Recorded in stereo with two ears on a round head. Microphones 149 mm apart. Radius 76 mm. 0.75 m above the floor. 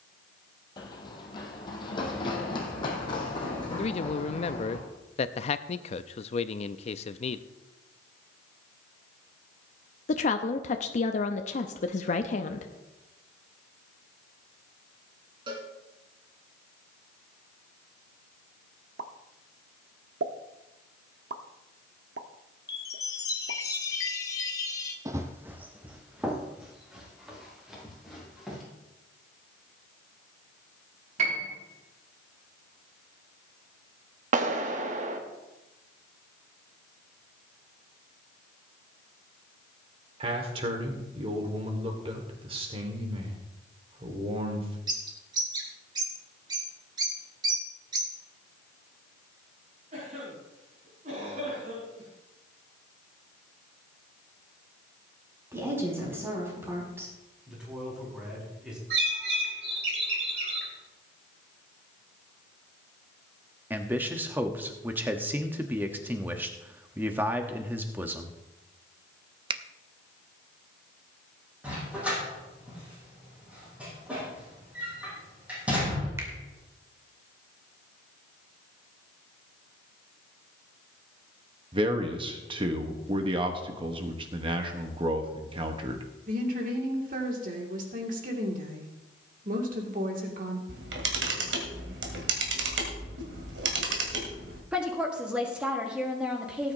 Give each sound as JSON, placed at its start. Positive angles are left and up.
{"t": 0.8, "sound": "running footsteps", "side_deg": 25, "distance_m": 1.5}
{"t": 3.8, "sound": "a man speaking", "side_deg": 40, "distance_m": 0.5}
{"t": 10.1, "sound": "a woman speaking", "side_deg": 45, "distance_m": 0.6}
{"t": 15.5, "sound": "a cowbell", "side_deg": -30, "distance_m": 2.0}
{"t": 19.0, "sound": "a pop", "side_deg": -85, "distance_m": 0.8}
{"t": 22.7, "sound": "a chime", "side_deg": 20, "distance_m": 1.1}
{"t": 25.1, "sound": "running footsteps", "side_deg": -20, "distance_m": 1.0}
{"t": 31.2, "sound": "a piano", "side_deg": -45, "distance_m": 5.5}
{"t": 34.3, "sound": "a clap", "side_deg": -50, "distance_m": 1.1}
{"t": 40.2, "sound": "a man speaking", "side_deg": -30, "distance_m": 2.0}
{"t": 44.9, "sound": "a bird", "side_deg": -25, "distance_m": 1.8}
{"t": 49.9, "sound": "a cough", "side_deg": -45, "distance_m": 6.0}
{"t": 55.5, "sound": "a woman speaking", "side_deg": -15, "distance_m": 5.5}
{"t": 57.5, "sound": "a man speaking", "side_deg": -5, "distance_m": 5.5}
{"t": 58.9, "sound": "a bird", "side_deg": -65, "distance_m": 3.5}
{"t": 63.7, "sound": "a man speaking", "side_deg": -10, "distance_m": 1.1}
{"t": 69.5, "sound": "a finger snap", "side_deg": -30, "distance_m": 0.5}
{"t": 71.6, "sound": "a dog barking", "side_deg": -10, "distance_m": 7.0}
{"t": 76.2, "sound": "a finger snap", "side_deg": -15, "distance_m": 2.5}
{"t": 81.7, "sound": "a man speaking", "side_deg": -30, "distance_m": 1.1}
{"t": 86.3, "sound": "a woman speaking", "side_deg": -50, "distance_m": 2.5}
{"t": 90.7, "sound": "a camera shutter", "side_deg": -85, "distance_m": 2.0}
{"t": 94.7, "sound": "a woman speaking", "side_deg": -5, "distance_m": 1.5}